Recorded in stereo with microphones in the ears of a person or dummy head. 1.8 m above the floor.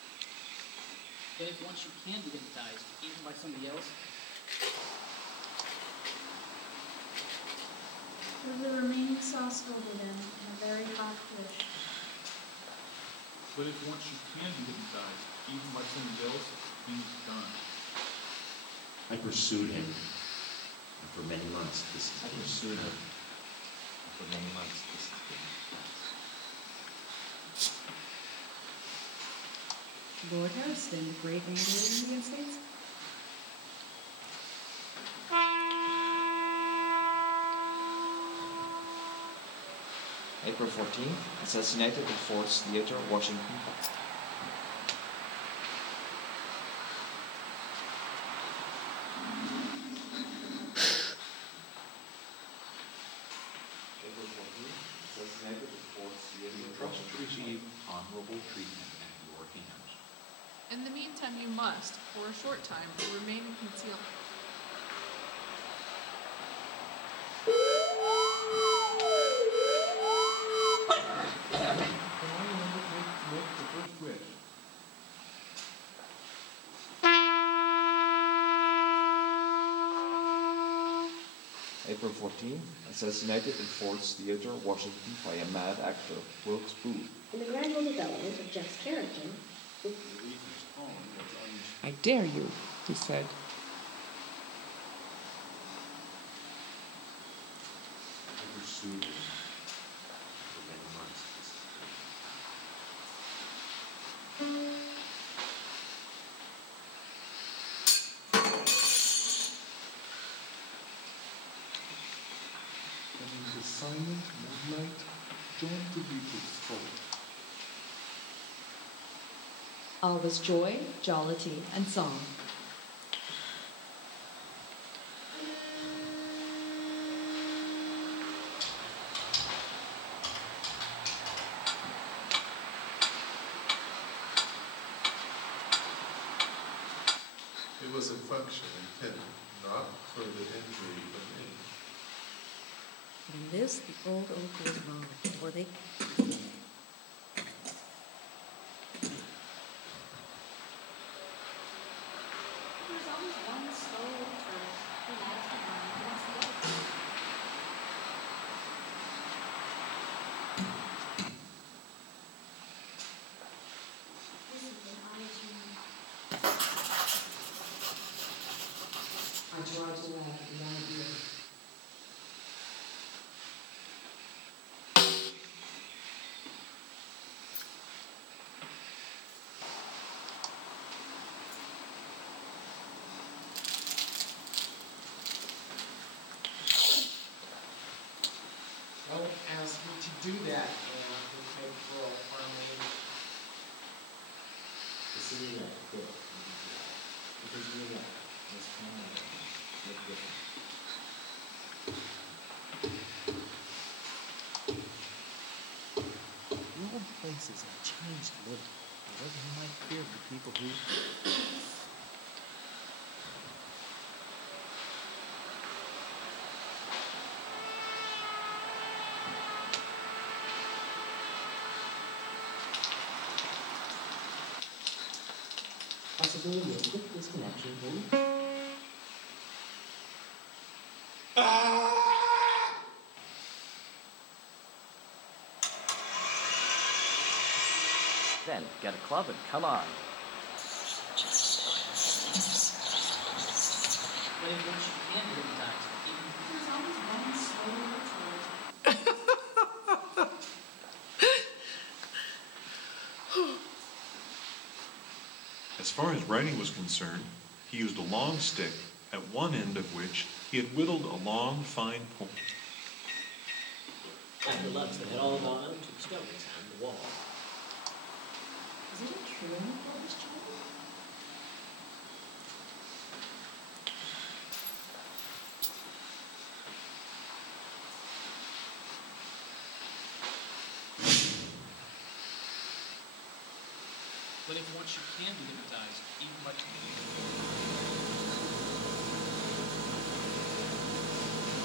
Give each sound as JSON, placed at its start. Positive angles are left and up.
{"t": 1.4, "sound": "a man speaking", "side_deg": 35, "distance_m": 2.5}
{"t": 4.3, "sound": "cutlery clinking", "side_deg": 45, "distance_m": 1.9}
{"t": 8.4, "sound": "a woman speaking", "side_deg": 50, "distance_m": 2.5}
{"t": 13.6, "sound": "a man speaking", "side_deg": 80, "distance_m": 1.3}
{"t": 19.1, "sound": "a man speaking", "side_deg": 60, "distance_m": 2.0}
{"t": 22.2, "sound": "a man speaking", "side_deg": 25, "distance_m": 2.0}
{"t": 27.6, "sound": "a squeak", "side_deg": -60, "distance_m": 1.9}
{"t": 30.2, "sound": "a woman speaking", "side_deg": -60, "distance_m": 1.2}
{"t": 31.6, "sound": "writing", "side_deg": -35, "distance_m": 1.7}
{"t": 35.3, "sound": "a trumpet", "side_deg": -35, "distance_m": 1.0}
{"t": 40.4, "sound": "a man speaking", "side_deg": 35, "distance_m": 1.5}
{"t": 43.8, "sound": "a rattle", "side_deg": 85, "distance_m": 0.8}
{"t": 49.1, "sound": "a splash", "side_deg": 50, "distance_m": 8.0}
{"t": 50.8, "sound": "breathing", "side_deg": 0, "distance_m": 0.5}
{"t": 54.0, "sound": "a man speaking", "side_deg": 25, "distance_m": 4.0}
{"t": 56.5, "sound": "a man speaking", "side_deg": 20, "distance_m": 3.5}
{"t": 60.7, "sound": "a woman speaking", "side_deg": -65, "distance_m": 1.0}
{"t": 63.0, "sound": "dishes clattering", "side_deg": -10, "distance_m": 1.8}
{"t": 67.5, "sound": "an alarm", "side_deg": -5, "distance_m": 4.0}
{"t": 70.9, "sound": "a dog barking", "side_deg": 0, "distance_m": 3.0}
{"t": 72.2, "sound": "a man speaking", "side_deg": 15, "distance_m": 1.5}
{"t": 77.0, "sound": "a trumpet", "side_deg": 60, "distance_m": 0.8}
{"t": 81.8, "sound": "a man speaking", "side_deg": -20, "distance_m": 1.2}
{"t": 87.3, "sound": "a woman speaking", "side_deg": 0, "distance_m": 3.5}
{"t": 90.0, "sound": "a man speaking", "side_deg": 35, "distance_m": 3.0}
{"t": 91.8, "sound": "a woman speaking", "side_deg": -25, "distance_m": 0.5}
{"t": 98.4, "sound": "a man speaking", "side_deg": 0, "distance_m": 4.0}
{"t": 104.4, "sound": "a piano", "side_deg": 70, "distance_m": 7.5}
{"t": 107.9, "sound": "a clunk", "side_deg": 65, "distance_m": 2.5}
{"t": 113.2, "sound": "a man speaking", "side_deg": 20, "distance_m": 1.9}
{"t": 120.0, "sound": "a woman speaking", "side_deg": 35, "distance_m": 1.4}
{"t": 125.3, "sound": "a violin", "side_deg": 75, "distance_m": 9.5}
{"t": 128.6, "sound": "typing on a keyboard", "side_deg": 90, "distance_m": 9.5}
{"t": 131.7, "sound": "ticking", "side_deg": 5, "distance_m": 0.7}
{"t": 137.8, "sound": "a man speaking", "side_deg": 70, "distance_m": 4.5}
{"t": 143.3, "sound": "a woman speaking", "side_deg": 50, "distance_m": 0.7}
{"t": 144.7, "sound": "a thud", "side_deg": -45, "distance_m": 3.5}
{"t": 152.8, "sound": "a woman speaking", "side_deg": 25, "distance_m": 4.0}
{"t": 156.6, "sound": "a snare drum", "side_deg": 50, "distance_m": 8.5}
{"t": 160.6, "sound": "dripping", "side_deg": 75, "distance_m": 6.5}
{"t": 164.5, "sound": "a woman speaking", "side_deg": 50, "distance_m": 7.0}
{"t": 166.3, "sound": "writing", "side_deg": -30, "distance_m": 1.4}
{"t": 169.5, "sound": "a woman speaking", "side_deg": 80, "distance_m": 8.0}
{"t": 175.0, "sound": "a snare drum", "side_deg": 50, "distance_m": 0.8}
{"t": 177.5, "sound": "keys jangling", "side_deg": 65, "distance_m": 5.5}
{"t": 183.4, "sound": "a crack", "side_deg": -45, "distance_m": 1.4}
{"t": 186.7, "sound": "tape being pulled", "side_deg": 15, "distance_m": 1.0}
{"t": 189.1, "sound": "a woman speaking", "side_deg": 90, "distance_m": 7.5}
{"t": 195.1, "sound": "a man speaking", "side_deg": 40, "distance_m": 3.0}
{"t": 201.9, "sound": "a thud", "side_deg": -20, "distance_m": 2.5}
{"t": 206.8, "sound": "a man speaking", "side_deg": -40, "distance_m": 0.6}
{"t": 210.9, "sound": "throat clearing", "side_deg": -75, "distance_m": 1.0}
{"t": 217.5, "sound": "a trumpet", "side_deg": 65, "distance_m": 1.8}
{"t": 222.7, "sound": "frying", "side_deg": 40, "distance_m": 1.7}
{"t": 226.2, "sound": "a man speaking", "side_deg": -20, "distance_m": 4.0}
{"t": 228.1, "sound": "a piano", "side_deg": -60, "distance_m": 0.6}
{"t": 231.4, "sound": "a scream", "side_deg": -40, "distance_m": 5.0}
{"t": 235.6, "sound": "a blender", "side_deg": 55, "distance_m": 2.5}
{"t": 238.4, "sound": "a man speaking", "side_deg": -10, "distance_m": 0.6}
{"t": 240.6, "sound": "whispering", "side_deg": 25, "distance_m": 0.6}
{"t": 244.4, "sound": "a man speaking", "side_deg": 20, "distance_m": 4.5}
{"t": 246.4, "sound": "a woman speaking", "side_deg": 80, "distance_m": 9.0}
{"t": 248.8, "sound": "a giggle", "side_deg": 50, "distance_m": 0.8}
{"t": 255.8, "sound": "a man speaking", "side_deg": 0, "distance_m": 1.4}
{"t": 262.4, "sound": "a microwave", "side_deg": 85, "distance_m": 4.5}
{"t": 264.5, "sound": "a man speaking", "side_deg": -35, "distance_m": 3.0}
{"t": 268.9, "sound": "a woman speaking", "side_deg": -75, "distance_m": 3.0}
{"t": 274.5, "sound": "keys jangling", "side_deg": -15, "distance_m": 1.6}
{"t": 281.0, "sound": "a whoosh", "side_deg": -65, "distance_m": 1.9}
{"t": 284.5, "sound": "a man speaking", "side_deg": 60, "distance_m": 1.9}
{"t": 286.7, "sound": "a rattle", "side_deg": -35, "distance_m": 3.5}